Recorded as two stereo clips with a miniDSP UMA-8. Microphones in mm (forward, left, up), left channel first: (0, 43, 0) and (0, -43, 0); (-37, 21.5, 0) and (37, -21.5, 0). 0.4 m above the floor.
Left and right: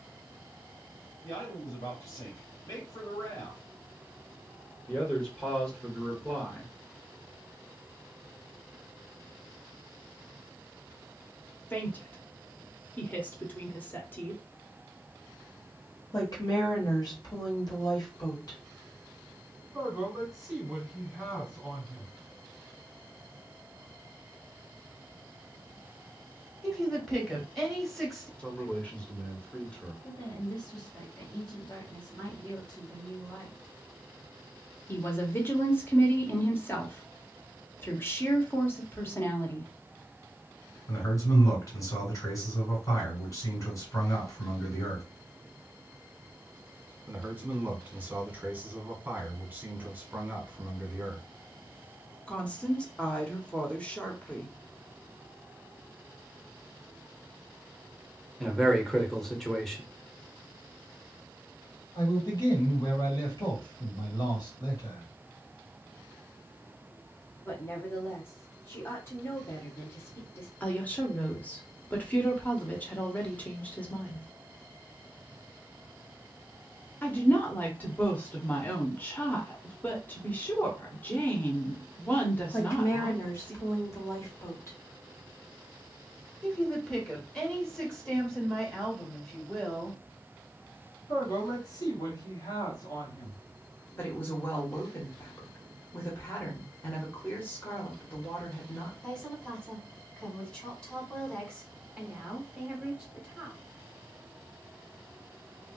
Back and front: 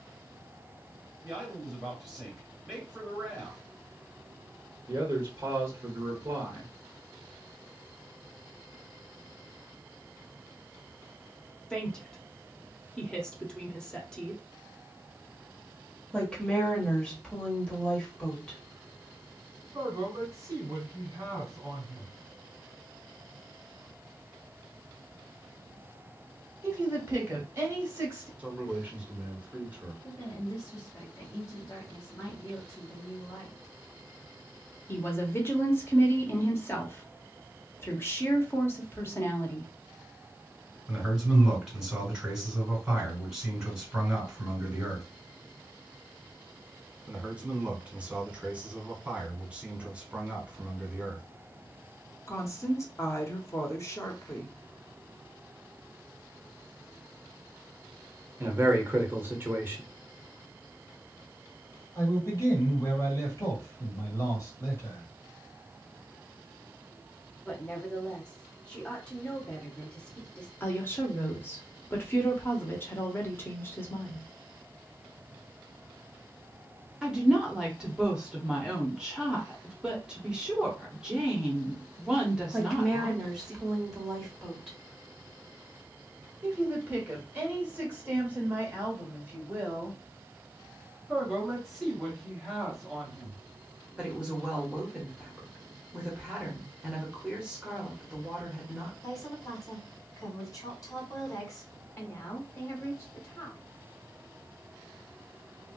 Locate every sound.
1.2 s a man speaking: 50° left, 2.0 m
4.9 s a man speaking: 15° left, 1.0 m
11.7 s a woman speaking: 85° left, 0.9 m
16.1 s a woman speaking: 75° left, 1.4 m
19.7 s a man speaking: 5° right, 1.7 m
26.6 s a woman speaking: 5° left, 1.6 m
28.4 s a man speaking: 25° left, 1.1 m
30.0 s a woman speaking: 130° left, 1.5 m
34.9 s a woman speaking: 120° left, 0.9 m
40.9 s a man speaking: 55° left, 2.5 m
47.1 s a man speaking: 80° right, 1.2 m
52.3 s a woman speaking: 155° left, 0.9 m
58.4 s a man speaking: 10° left, 1.0 m
62.0 s a man speaking: 110° left, 1.8 m
67.5 s a woman speaking: 85° left, 1.0 m
70.6 s a woman speaking: 135° left, 0.9 m
77.0 s a woman speaking: 40° left, 0.9 m
82.5 s a woman speaking: 50° left, 1.5 m
86.4 s a woman speaking: 20° left, 1.5 m
91.1 s a man speaking: 60° left, 1.6 m
94.0 s a woman speaking: 40° left, 1.3 m
99.0 s a woman speaking: 165° left, 1.7 m
102.0 s a woman speaking: 160° right, 1.3 m